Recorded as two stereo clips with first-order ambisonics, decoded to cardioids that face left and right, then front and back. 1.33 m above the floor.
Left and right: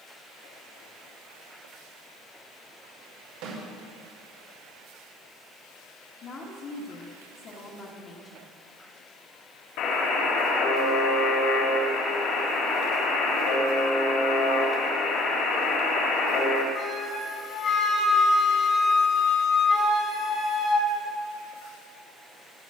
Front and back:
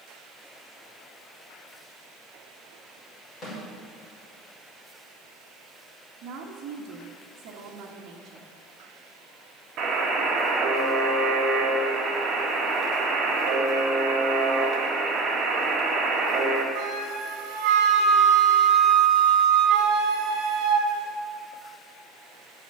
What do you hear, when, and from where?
3.4 s a snare drum: 65° right, 5 m
6.2 s a woman speaking: 140° left, 1.6 m
9.8 s a buzzer: 125° left, 2.5 m
16.8 s a flute: 150° left, 1.9 m